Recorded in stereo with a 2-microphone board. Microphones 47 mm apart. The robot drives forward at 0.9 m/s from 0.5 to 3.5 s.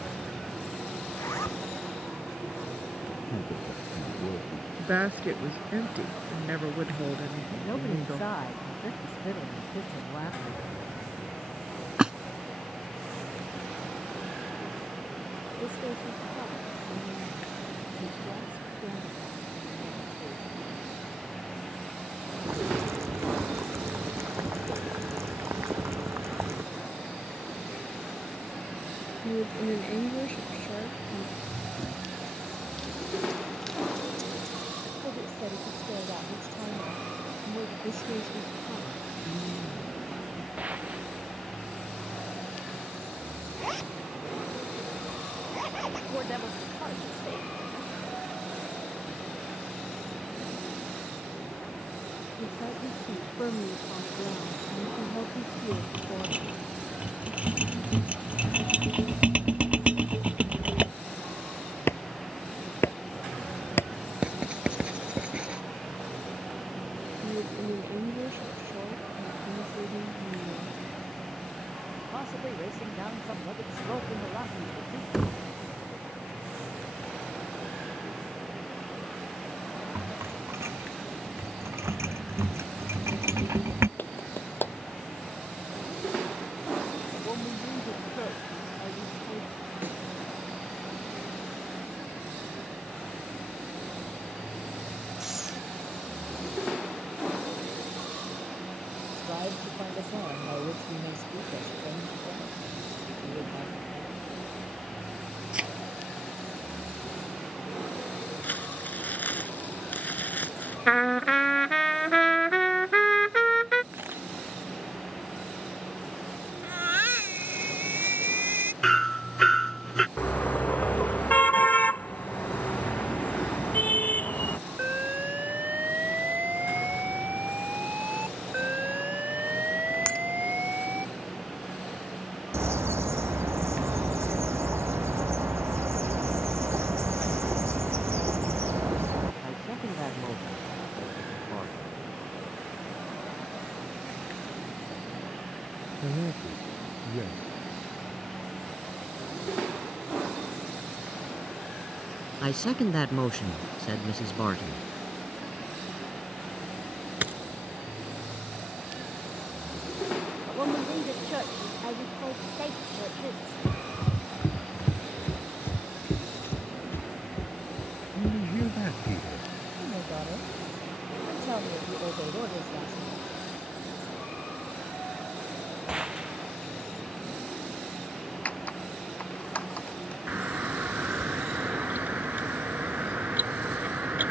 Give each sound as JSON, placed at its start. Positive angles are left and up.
{"t": 1.1, "sound": "a zipper", "side_deg": 80}
{"t": 3.1, "sound": "a man speaking", "side_deg": 80}
{"t": 4.8, "sound": "a woman speaking", "side_deg": -40}
{"t": 7.6, "sound": "a woman speaking", "side_deg": 55}
{"t": 12.0, "sound": "a splash", "side_deg": -20}
{"t": 15.6, "sound": "a woman speaking", "side_deg": -30}
{"t": 22.4, "sound": "boiling", "side_deg": -80}
{"t": 29.2, "sound": "a woman speaking", "side_deg": 25}
{"t": 31.5, "sound": "running footsteps", "side_deg": 15}
{"t": 35.0, "sound": "a woman speaking", "side_deg": -65}
{"t": 37.8, "sound": "a woman speaking", "side_deg": 15}
{"t": 40.6, "sound": "a gunshot", "side_deg": -35}
{"t": 43.6, "sound": "a zipper", "side_deg": 5}
{"t": 46.1, "sound": "a woman speaking", "side_deg": -5}
{"t": 52.4, "sound": "a woman speaking", "side_deg": 60}
{"t": 55.7, "sound": "a rattle", "side_deg": -30}
{"t": 60.8, "sound": "chopping", "side_deg": 60}
{"t": 64.2, "sound": "writing", "side_deg": -30}
{"t": 67.2, "sound": "a woman speaking", "side_deg": -65}
{"t": 72.1, "sound": "a man speaking", "side_deg": -10}
{"t": 75.1, "sound": "knocking", "side_deg": 0}
{"t": 80.0, "sound": "a rattle", "side_deg": -75}
{"t": 84.0, "sound": "a clap", "side_deg": 50}
{"t": 87.1, "sound": "a woman speaking", "side_deg": 45}
{"t": 89.8, "sound": "a snare drum", "side_deg": -45}
{"t": 95.2, "sound": "breathing", "side_deg": -10}
{"t": 99.2, "sound": "a man speaking", "side_deg": -65}
{"t": 105.5, "sound": "a thud", "side_deg": -25}
{"t": 108.4, "sound": "crumpling", "side_deg": 45}
{"t": 110.9, "sound": "a trumpet", "side_deg": 5}
{"t": 113.9, "sound": "a camera shutter", "side_deg": -55}
{"t": 116.6, "sound": "a baby crying", "side_deg": -50}
{"t": 118.8, "sound": "hammering", "side_deg": 10}
{"t": 120.2, "sound": "a car horn", "side_deg": 35}
{"t": 124.8, "sound": "an alarm", "side_deg": -45}
{"t": 130.1, "sound": "breaking glass", "side_deg": 20}
{"t": 132.5, "sound": "a bird", "side_deg": -70}
{"t": 139.4, "sound": "a man speaking", "side_deg": -15}
{"t": 146.0, "sound": "a man speaking", "side_deg": -50}
{"t": 152.4, "sound": "a man speaking", "side_deg": 15}
{"t": 157.2, "sound": "a dropped coin", "side_deg": -45}
{"t": 160.5, "sound": "a woman speaking", "side_deg": -30}
{"t": 163.7, "sound": "running footsteps", "side_deg": 45}
{"t": 168.2, "sound": "a man speaking", "side_deg": 55}
{"t": 169.8, "sound": "a woman speaking", "side_deg": -70}
{"t": 175.9, "sound": "a gunshot", "side_deg": -20}
{"t": 178.4, "sound": "typing on a keyboard", "side_deg": 30}
{"t": 180.3, "sound": "a doorbell", "side_deg": -40}